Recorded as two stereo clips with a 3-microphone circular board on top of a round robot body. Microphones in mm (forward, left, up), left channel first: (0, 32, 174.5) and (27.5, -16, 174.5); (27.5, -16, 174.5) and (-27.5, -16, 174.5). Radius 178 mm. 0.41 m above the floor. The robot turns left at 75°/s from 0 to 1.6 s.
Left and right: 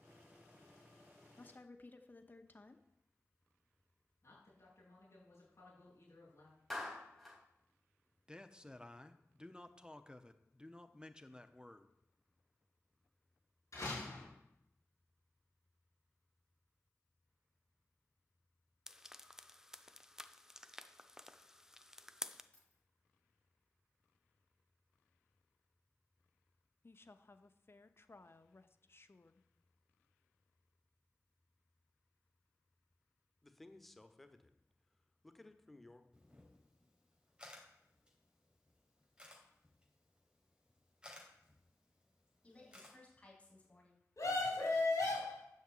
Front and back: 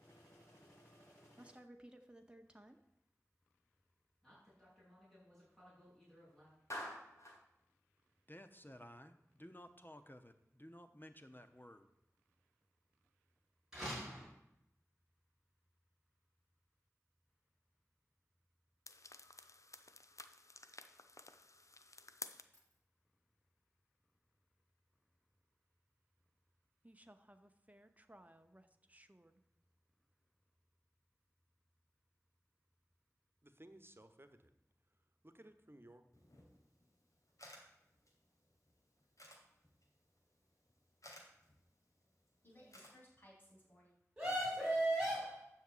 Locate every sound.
1.4 s a woman speaking: 135° left, 1.0 m; by 2.9 s 120° left, 1.0 m
4.2 s a man speaking: 85° left, 7 m
6.7 s a clap: 30° left, 3 m
8.3 s a man speaking: straight ahead, 1.0 m
13.7 s a door slam: 100° left, 6.5 m
18.9 s frying: 20° left, 0.6 m
22.5 s keys jangling: 50° left, 5 m
26.8 s a woman speaking: 125° left, 0.9 m
33.4 s a man speaking: 155° right, 1.1 m
36.1 s a camera shutter: 10° left, 2.5 m
42.4 s a woman speaking: 50° left, 3.5 m
44.2 s a scream: 105° left, 4.5 m